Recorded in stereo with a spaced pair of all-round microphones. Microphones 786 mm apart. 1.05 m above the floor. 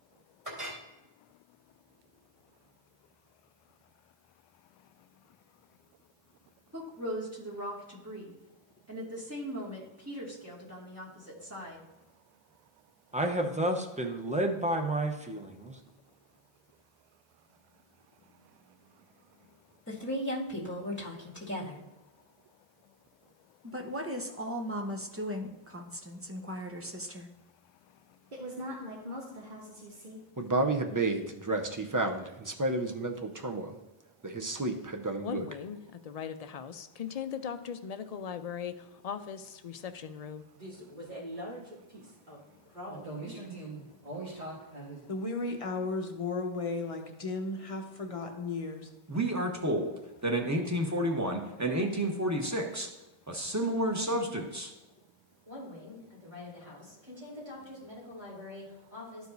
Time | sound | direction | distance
0.5 | a clink | 40° right (ahead or behind) | 2.5 m
6.7 | a woman speaking | 20° right (ahead or behind) | 2 m
13.1 | a man speaking | 10° right (ahead or behind) | 0.6 m
19.9 | a woman speaking | 15° left (ahead or behind) | 1.9 m
23.6 | a woman speaking | 20° right (ahead or behind) | 0.8 m
28.3 | a woman speaking | 80° right | 1.2 m
30.4 | a man speaking | 25° right (ahead or behind) | 0.6 m
35.2 | a woman speaking | 55° left (ahead or behind) | 0.6 m
40.5 | a woman speaking | 75° right (ahead or behind) | 3.5 m
42.9 | a man speaking | 55° right (ahead or behind) | 1.6 m
45.1 | a woman speaking | 45° left (ahead or behind) | 0.9 m
49.1 | a man speaking | 20° right (ahead or behind) | 0.9 m
55.5 | a woman speaking | 40° right (ahead or behind) | 4 m